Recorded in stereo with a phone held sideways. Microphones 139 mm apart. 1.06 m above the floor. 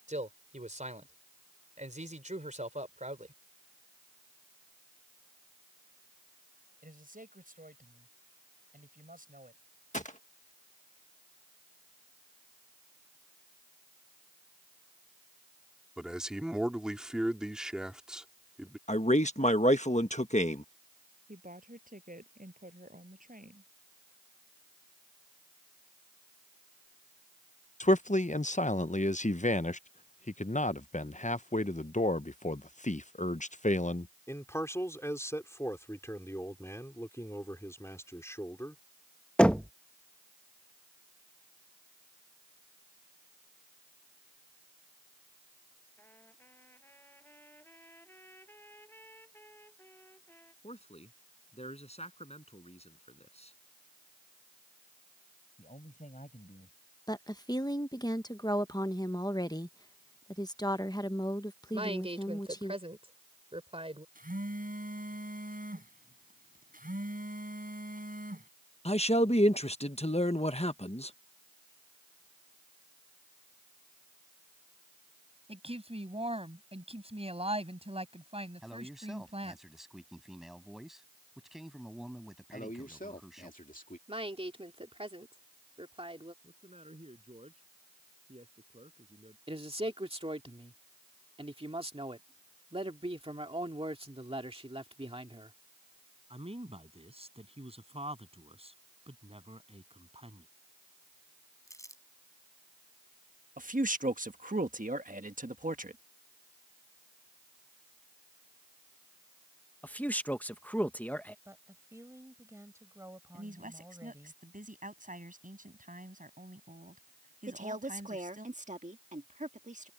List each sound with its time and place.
0.1 s a man speaking: 60° right (ahead or behind)
6.8 s a man speaking: 85° right
9.9 s a gunshot: 60° left (ahead or behind)
16.0 s a man speaking: 5° right (ahead or behind)
18.9 s a man speaking: 55° left (ahead or behind)
21.3 s a woman speaking: 75° right (ahead or behind)
27.8 s a man speaking: 60° left (ahead or behind)
34.3 s a man speaking: 20° left (ahead or behind)
39.4 s knocking: 5° left (ahead or behind)
46.0 s a trumpet: 15° left (ahead or behind)
50.6 s a man speaking: 50° left (ahead or behind)
55.6 s a man speaking: 65° left (ahead or behind)
57.1 s a woman speaking: 30° left (ahead or behind)
61.7 s a woman speaking: 45° right (ahead or behind)
64.2 s a phone buzzing: 85° right
68.8 s a man speaking: 50° left (ahead or behind)
75.5 s a woman speaking: 45° right (ahead or behind)
78.6 s a man speaking: centre (ahead or behind)
82.5 s a man speaking: 75° left (ahead or behind)
84.1 s a woman speaking: 45° right (ahead or behind)
86.4 s a man speaking: 50° right (ahead or behind)
89.5 s a man speaking: 45° right (ahead or behind)
96.3 s a man speaking: 45° right (ahead or behind)
101.7 s crumpling: 20° left (ahead or behind)
103.6 s a man speaking: 75° right (ahead or behind)
109.8 s a man speaking: 10° left (ahead or behind)
111.5 s a woman speaking: 20° right (ahead or behind)
113.3 s a woman speaking: 75° right (ahead or behind)
117.5 s a woman speaking: 60° right (ahead or behind)